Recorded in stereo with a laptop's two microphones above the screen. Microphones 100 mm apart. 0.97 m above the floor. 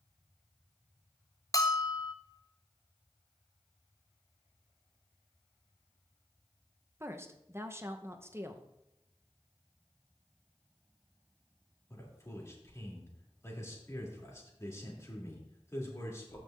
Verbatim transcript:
First, thou shalt not steal. What a foolish pain! Like a spear thrust they sent through me, those words spoken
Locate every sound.
1.5 s a bell: 35° left (ahead or behind), 0.6 m
7.0 s a woman speaking: 25° right (ahead or behind), 0.7 m
11.9 s a man speaking: 30° left (ahead or behind), 3 m